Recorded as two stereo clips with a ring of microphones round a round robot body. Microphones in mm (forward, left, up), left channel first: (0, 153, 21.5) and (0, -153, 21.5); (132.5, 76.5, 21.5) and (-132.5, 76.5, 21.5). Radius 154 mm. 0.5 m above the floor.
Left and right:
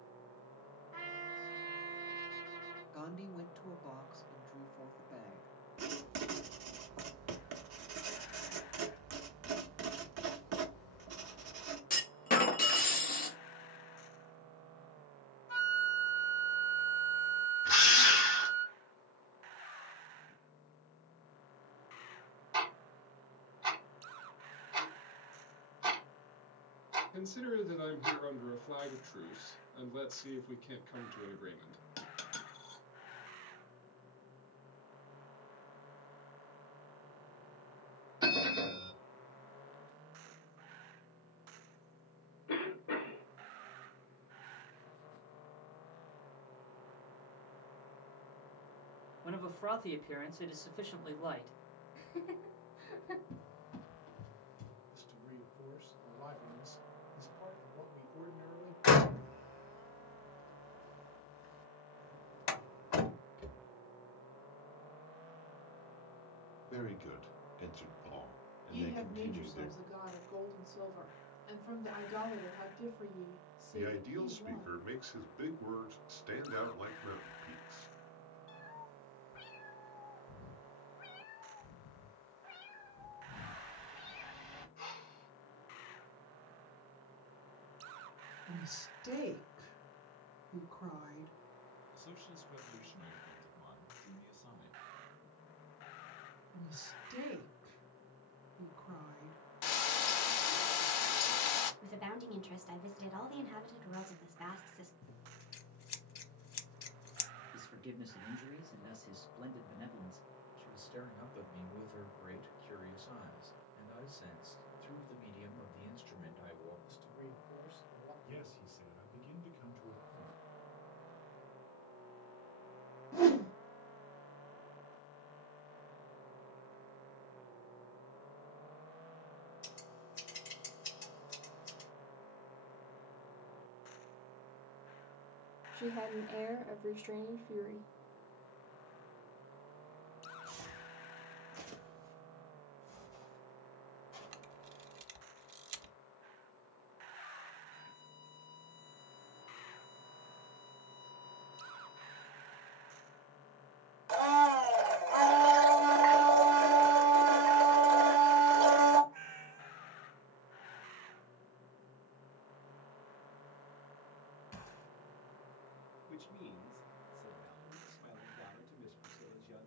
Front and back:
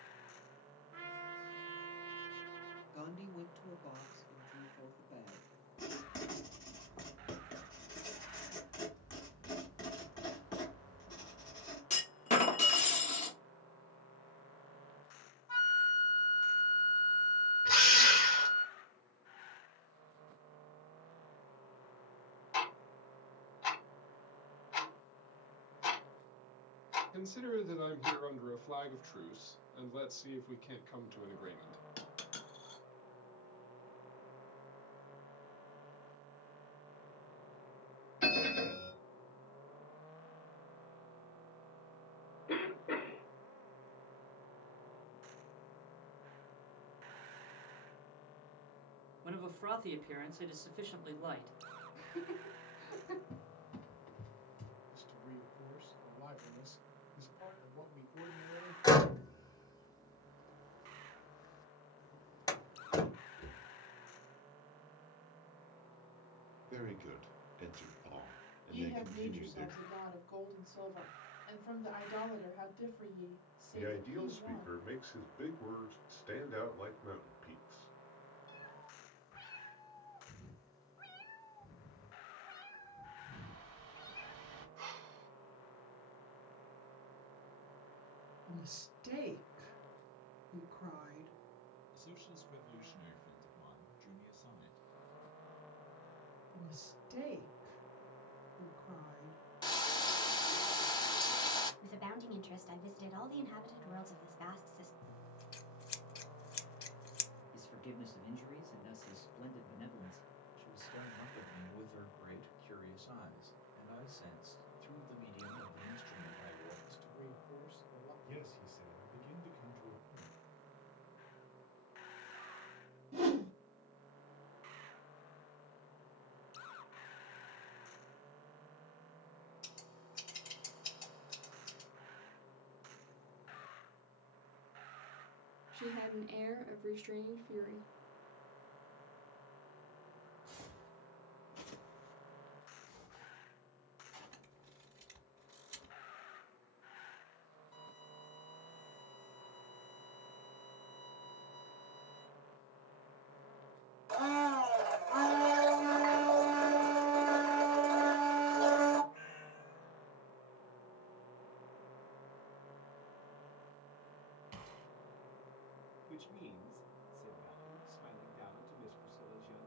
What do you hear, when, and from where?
0.9 s a trumpet: 115° right, 1.2 m
2.9 s a woman speaking: 5° left, 0.9 m
5.8 s writing: 70° right, 0.8 m
11.9 s a clunk: 45° left, 1.1 m
15.5 s a flute: 25° left, 2.5 m
17.6 s a drill: 50° left, 1.5 m
22.5 s ticking: 15° right, 0.9 m
27.1 s a man speaking: 45° left, 2 m
32.0 s a dropped coin: 40° left, 1.6 m
38.2 s a bell: 25° right, 1.2 m
42.5 s a cough: 50° left, 1.4 m
49.2 s a man speaking: 160° left, 0.8 m
52.0 s laughter: 45° left, 2 m
53.3 s a cupboard door: 65° left, 1.2 m
54.9 s a man speaking: 10° left, 1.8 m
58.8 s a door slam: 75° left, 0.9 m
63.4 s a cupboard door: 30° left, 2 m
66.7 s a man speaking: 145° left, 0.8 m
68.7 s a woman speaking: 45° left, 2.5 m
73.7 s a man speaking: 80° right, 1.1 m
78.5 s a cat meowing: 80° left, 0.7 m
83.3 s a bird: straight behind, 1.1 m
84.8 s breathing: 150° left, 0.7 m
88.5 s a woman speaking: 160° left, 1.5 m
91.9 s a man speaking: 55° left, 2 m
96.5 s a woman speaking: 100° right, 1.4 m
99.6 s frying: 75° left, 0.7 m
101.8 s a woman speaking: 5° right, 1.8 m
105.0 s scissors: 40° left, 0.6 m
107.5 s a man speaking: 25° right, 0.7 m
110.6 s a man speaking: 20° left, 1.9 m
116.8 s a man speaking: 55° left, 2.5 m
118.2 s a man speaking: 55° left, 2 m
123.1 s a whoosh: 155° left, 1.0 m
129.6 s scissors: 35° left, 1.6 m
135.7 s a woman speaking: 170° right, 0.8 m
140.4 s footsteps: 110° right, 0.9 m; by 144.9 s 20° left, 2.5 m
144.3 s a camera shutter: 100° right, 0.7 m
147.7 s a violin: 30° left, 2.5 m
154.1 s a blender: 115° right, 0.7 m
159.1 s a cat meowing: 50° right, 0.7 m
164.5 s a gunshot: 170° left, 1.0 m
166.1 s a man speaking: 40° left, 3 m